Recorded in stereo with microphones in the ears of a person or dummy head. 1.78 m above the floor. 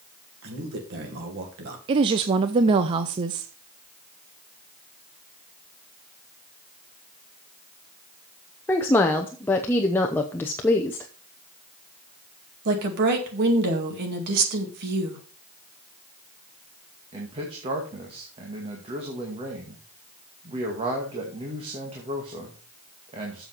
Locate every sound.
0.4 s a man speaking: 60° right (ahead or behind), 2.5 m
1.9 s a woman speaking: 25° right (ahead or behind), 0.6 m
8.7 s a woman speaking: 10° left (ahead or behind), 0.9 m
12.7 s a woman speaking: 55° right (ahead or behind), 2 m
17.1 s a man speaking: 30° right (ahead or behind), 2 m